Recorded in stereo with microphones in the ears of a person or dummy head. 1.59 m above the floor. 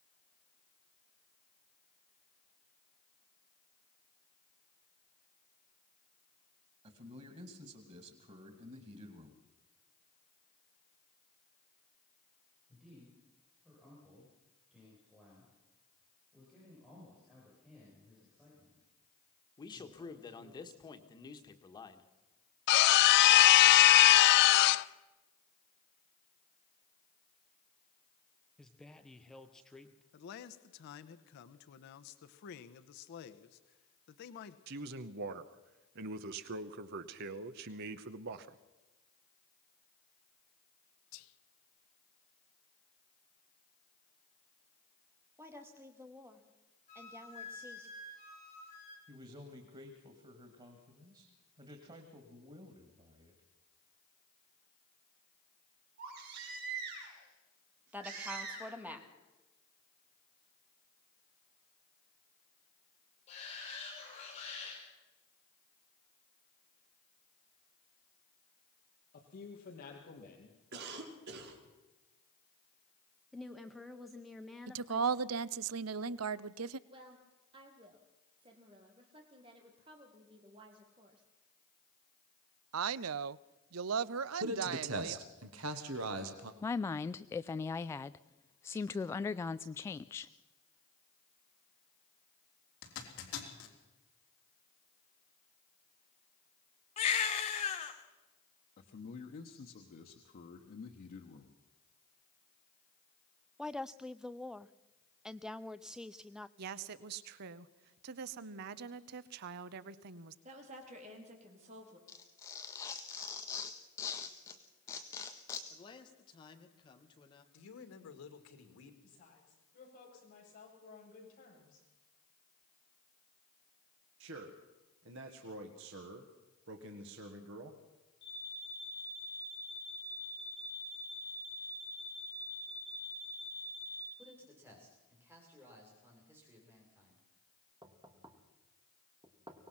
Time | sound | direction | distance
6.8 | a man speaking | 35° right (ahead or behind) | 2.5 m
12.7 | a man speaking | centre (ahead or behind) | 7.5 m
19.6 | a man speaking | 20° left (ahead or behind) | 1.4 m
22.7 | a scream | 60° left (ahead or behind) | 0.7 m
28.6 | a man speaking | 5° left (ahead or behind) | 1.2 m
30.1 | a man speaking | 55° left (ahead or behind) | 1.0 m
34.7 | a man speaking | 55° right (ahead or behind) | 0.9 m
41.1 | whispering | 80° left | 1.0 m
45.4 | a woman speaking | 15° right (ahead or behind) | 2 m
46.9 | a flute | 40° left (ahead or behind) | 5 m
49.1 | a man speaking | 35° right (ahead or behind) | 2.5 m
56.0 | a baby crying | 55° right (ahead or behind) | 7 m
57.9 | a woman speaking | 10° right (ahead or behind) | 2 m
63.3 | a shout | 40° left (ahead or behind) | 5 m
69.1 | a man speaking | 50° left (ahead or behind) | 2.5 m
70.7 | a cough | 60° right (ahead or behind) | 3.5 m
73.3 | a woman speaking | centre (ahead or behind) | 0.9 m
74.7 | a woman speaking | 85° right | 0.7 m
76.9 | a woman speaking | 30° right (ahead or behind) | 1.9 m
82.7 | a woman speaking | 80° right | 0.5 m
84.4 | a man speaking | 80° right | 1.5 m
86.6 | a woman speaking | 15° left (ahead or behind) | 0.5 m
92.8 | a zipper | 75° left (ahead or behind) | 3.5 m
97.0 | a baby crying | 35° left (ahead or behind) | 2.0 m
98.8 | a man speaking | 45° left (ahead or behind) | 1.2 m
103.6 | a woman speaking | 5° right (ahead or behind) | 0.6 m
106.6 | a woman speaking | 60° right (ahead or behind) | 0.8 m
110.5 | a woman speaking | 40° right (ahead or behind) | 4 m
112.1 | tearing paper | 15° left (ahead or behind) | 1.5 m
115.7 | a man speaking | 25° left (ahead or behind) | 1.9 m
117.5 | a man speaking | 80° left | 2.5 m
119.0 | a woman speaking | 45° left (ahead or behind) | 8.5 m
124.2 | a man speaking | 70° right (ahead or behind) | 1.7 m
128.2 | an alarm | 60° left (ahead or behind) | 8 m
134.2 | a man speaking | 10° right (ahead or behind) | 6.5 m
137.8 | knocking | 20° right (ahead or behind) | 1.7 m